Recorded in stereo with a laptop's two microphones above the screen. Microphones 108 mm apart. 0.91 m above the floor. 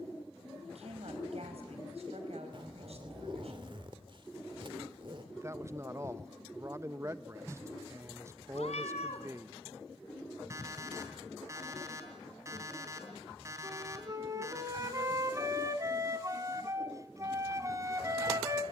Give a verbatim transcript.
came up gasping and struck out and reached the finish. That was not all. Robin Redbreast came as bold as could be.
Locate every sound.
0.6 s a woman speaking: 70° right (ahead or behind), 5 m
2.5 s a zipper: 50° right (ahead or behind), 2.5 m
5.3 s a man speaking: 25° right (ahead or behind), 0.9 m
8.5 s a cat meowing: 80° left, 3 m
10.5 s an alarm clock: 30° right (ahead or behind), 3 m
13.6 s a flute: 30° right (ahead or behind), 1.8 m